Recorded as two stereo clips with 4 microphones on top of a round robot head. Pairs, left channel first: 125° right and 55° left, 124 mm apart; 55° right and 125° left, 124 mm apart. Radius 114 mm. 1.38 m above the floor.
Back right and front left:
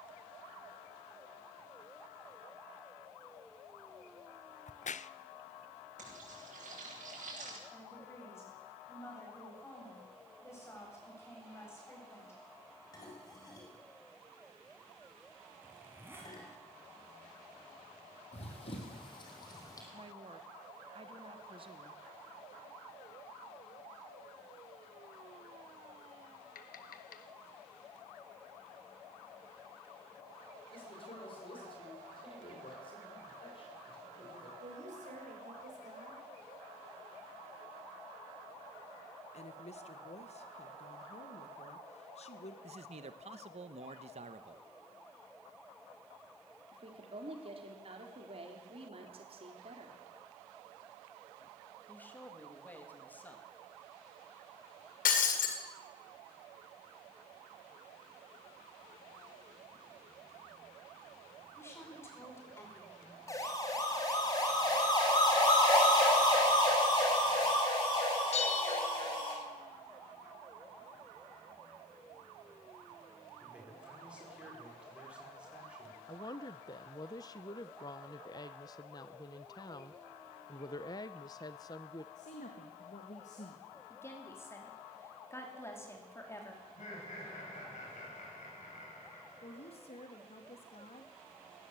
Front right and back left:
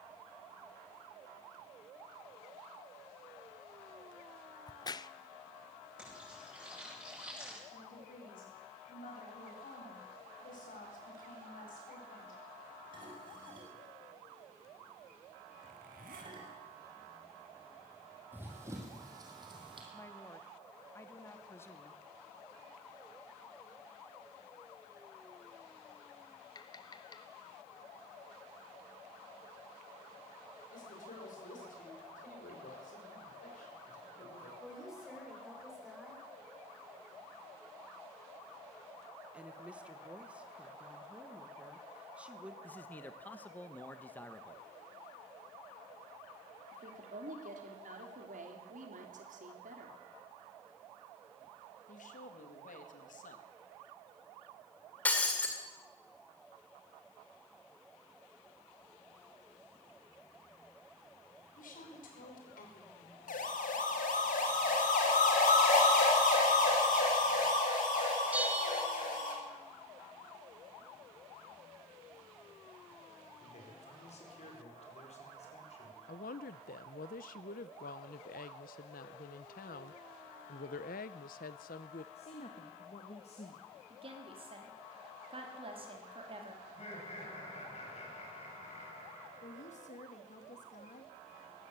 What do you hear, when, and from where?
4.7 s a crack: 115° right, 0.7 m
6.0 s frying: 40° left, 9 m
7.7 s a woman speaking: 50° right, 8 m
12.9 s dishes clattering: 175° left, 4.5 m
15.6 s a zipper: 130° left, 2 m
18.3 s running footsteps: 165° right, 3.5 m; by 19.8 s 175° left, 3.5 m
19.9 s a woman speaking: 10° left, 1.6 m
26.6 s tapping: 115° right, 0.7 m
30.7 s a woman speaking: 75° right, 7 m
34.6 s a woman speaking: 35° left, 7 m
39.3 s a woman speaking: 160° right, 1.7 m
42.6 s a man speaking: 20° left, 1.0 m
46.7 s a woman speaking: 105° left, 3.5 m
51.9 s a man speaking: 45° right, 2.5 m
55.0 s breaking glass: 135° right, 2.0 m
61.6 s a woman speaking: 50° right, 5.5 m
63.3 s a siren: 55° right, 3 m; by 69.3 s 65° right, 11 m
68.3 s a bell: 160° right, 1.6 m
73.4 s a man speaking: 25° right, 5 m
76.1 s a woman speaking: 60° right, 0.6 m
82.2 s a woman speaking: 95° right, 1.9 m
83.9 s a woman speaking: 165° left, 4 m
86.7 s laughter: 95° right, 9 m
89.4 s a woman speaking: 85° right, 3 m